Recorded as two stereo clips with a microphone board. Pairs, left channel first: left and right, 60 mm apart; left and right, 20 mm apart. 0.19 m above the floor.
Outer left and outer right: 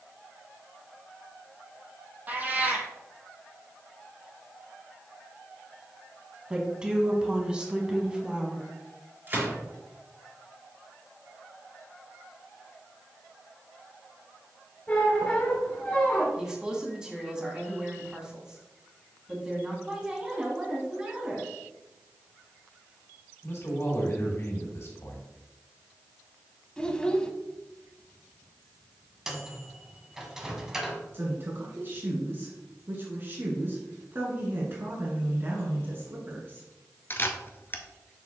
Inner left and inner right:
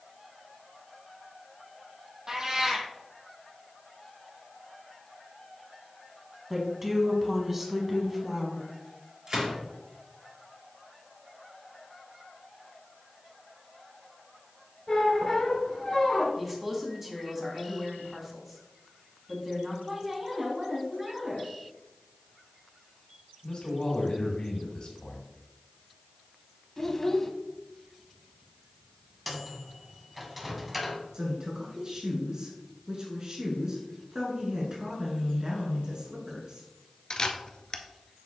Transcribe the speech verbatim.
Like dew upon a sleeping flower. The explosive materials are everywhere in parcels. But they're not... Why, Diana, what is the matter? Mister Waller intervened at this point. So he took off his shoes, which were shoes, though he had trodden them down into slippers.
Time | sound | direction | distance
2.3 | a cat meowing | 30° right (ahead or behind) | 1.1 m
6.5 | a woman speaking | 15° right (ahead or behind) | 1.5 m
9.3 | a gunshot | 35° right (ahead or behind) | 2.5 m
14.9 | a squeak | 25° left (ahead or behind) | 2 m
16.4 | a man speaking | 10° right (ahead or behind) | 1.8 m
19.9 | a woman speaking | 15° right (ahead or behind) | 1.2 m
23.4 | a man speaking | 45° left (ahead or behind) | 2 m
26.8 | a child speaking | 15° left (ahead or behind) | 0.8 m
29.3 | a microwave | 10° right (ahead or behind) | 1.4 m
31.1 | a woman speaking | 40° right (ahead or behind) | 1.9 m
37.1 | a camera shutter | 40° left (ahead or behind) | 0.7 m